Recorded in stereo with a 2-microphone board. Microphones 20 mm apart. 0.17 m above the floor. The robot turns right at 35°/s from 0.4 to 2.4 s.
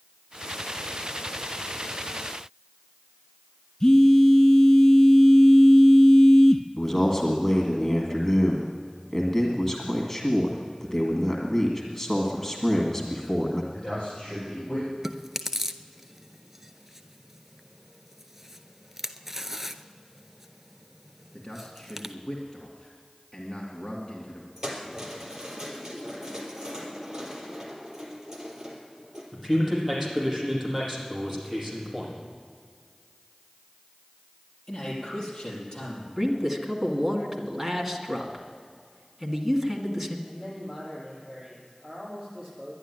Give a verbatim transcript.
It was also late in the afternoon, and Dick was quite sure that they would not reach Sulphur Springs before night. The dust should be quick. The dust should be whipped off and not rubbed into the... The punitive expedition into Mexico was a case in point. In a Christian tongue, bring this cup of water to the last drop. And the youth handed the... Many modern aquariums are almost bespoke.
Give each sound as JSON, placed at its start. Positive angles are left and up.
{"t": 3.8, "sound": "a phone buzzing", "side_deg": 35, "distance_m": 0.7}
{"t": 6.8, "sound": "a man speaking", "side_deg": 20, "distance_m": 1.7}
{"t": 13.7, "sound": "a man speaking", "side_deg": 45, "distance_m": 7.5}
{"t": 15.0, "sound": "chewing", "side_deg": -15, "distance_m": 0.6}
{"t": 21.3, "sound": "a man speaking", "side_deg": 30, "distance_m": 1.8}
{"t": 24.6, "sound": "keys jangling", "side_deg": -30, "distance_m": 3.5}
{"t": 29.3, "sound": "a man speaking", "side_deg": -5, "distance_m": 5.0}
{"t": 34.7, "sound": "a man speaking", "side_deg": 35, "distance_m": 4.5}
{"t": 36.2, "sound": "a man speaking", "side_deg": -10, "distance_m": 2.0}
{"t": 40.3, "sound": "a man speaking", "side_deg": -15, "distance_m": 6.5}